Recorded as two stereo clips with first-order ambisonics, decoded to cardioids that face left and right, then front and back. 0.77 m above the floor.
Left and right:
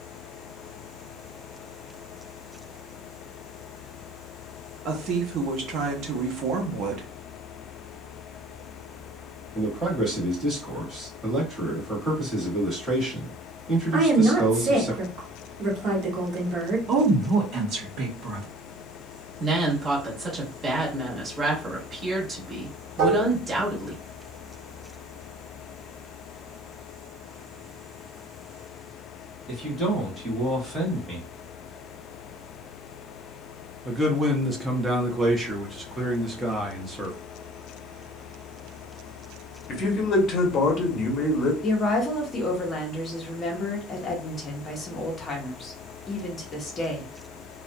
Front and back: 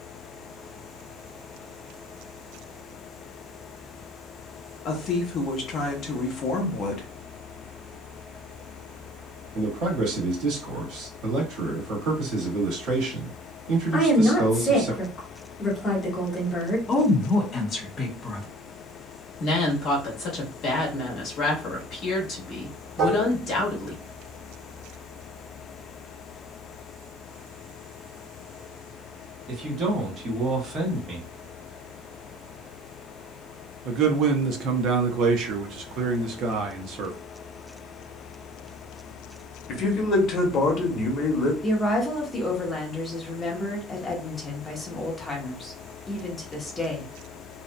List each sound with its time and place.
4.8 s a woman speaking: 50° right, 0.8 m
9.6 s a man speaking: 170° right, 1.5 m
13.9 s a woman speaking: 65° right, 1.1 m
16.9 s a woman speaking: 75° right, 0.9 m
19.4 s a woman speaking: 30° right, 1.0 m
23.0 s dishes clattering: 130° right, 1.3 m
29.5 s a man speaking: 160° right, 0.9 m
33.9 s a man speaking: 170° right, 0.6 m
39.7 s a man speaking: 40° left, 0.8 m
41.6 s a woman speaking: 55° left, 0.6 m